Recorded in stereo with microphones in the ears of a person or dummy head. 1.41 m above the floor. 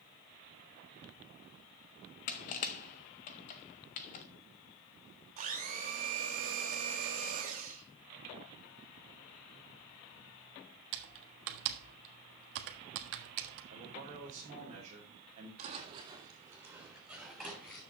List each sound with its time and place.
2.3 s crushing: 35° left (ahead or behind), 0.7 m
5.4 s a blender: 45° right (ahead or behind), 2.5 m
10.9 s typing on a keyboard: 65° right (ahead or behind), 1.5 m
13.7 s a man speaking: 40° right (ahead or behind), 6 m
15.6 s footsteps: 35° right (ahead or behind), 2.5 m; by 17.8 s 5° left (ahead or behind), 4.5 m